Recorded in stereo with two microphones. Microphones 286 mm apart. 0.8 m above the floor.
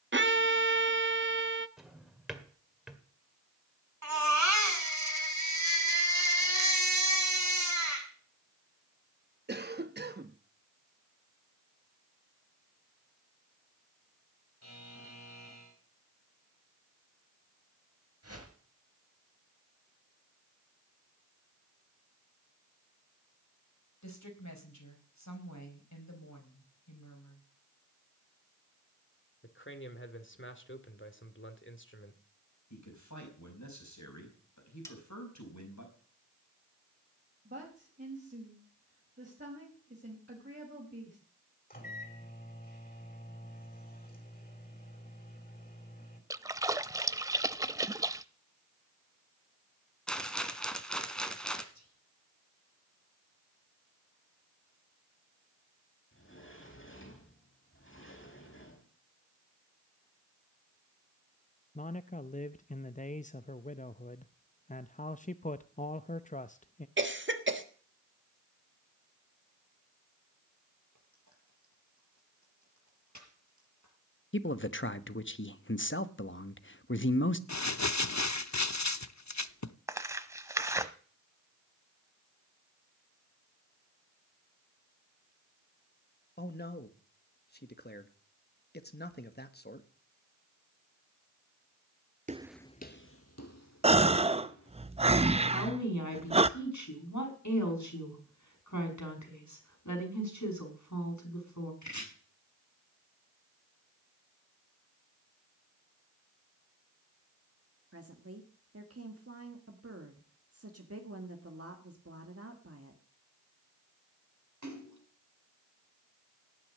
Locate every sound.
0.1 s a violin: 40° right (ahead or behind), 0.8 m
1.8 s a drawer: centre (ahead or behind), 1.9 m
4.0 s a baby crying: 85° right, 4.5 m
9.5 s a cough: 35° right (ahead or behind), 0.7 m
14.6 s a buzzer: 65° left (ahead or behind), 5.5 m
18.2 s a whoosh: 60° right (ahead or behind), 6 m
24.0 s a woman speaking: 80° left, 5 m
29.4 s a man speaking: 45° left (ahead or behind), 2 m
32.7 s a man speaking: 80° left, 5 m
34.9 s a snare drum: 10° left (ahead or behind), 2 m
37.5 s a woman speaking: 45° right (ahead or behind), 5.5 m
41.7 s a microwave: 30° left (ahead or behind), 4 m
46.3 s a splash: 10° right (ahead or behind), 0.6 m
50.1 s a rattle: 5° left (ahead or behind), 1.7 m
51.8 s whispering: 75° left (ahead or behind), 3 m
56.1 s a sliding door: 45° left (ahead or behind), 5 m
61.8 s a man speaking: 25° left (ahead or behind), 0.5 m
67.0 s a cough: 40° right (ahead or behind), 1.6 m
71.0 s frying: 80° right, 4 m
74.3 s a man speaking: 40° left (ahead or behind), 1.0 m
77.5 s crumpling: 75° left (ahead or behind), 0.7 m
79.9 s tearing paper: 10° right (ahead or behind), 0.9 m
86.4 s a man speaking: 35° left (ahead or behind), 1.3 m
92.3 s footsteps: 25° right (ahead or behind), 0.8 m; by 94.7 s 75° left (ahead or behind), 3.5 m
93.8 s a gasp: 20° right (ahead or behind), 0.6 m
95.5 s a woman speaking: 85° left, 6 m
101.8 s chopping: 80° left, 7 m
107.9 s a woman speaking: 55° right (ahead or behind), 1.7 m
114.6 s a splash: 85° right, 5.5 m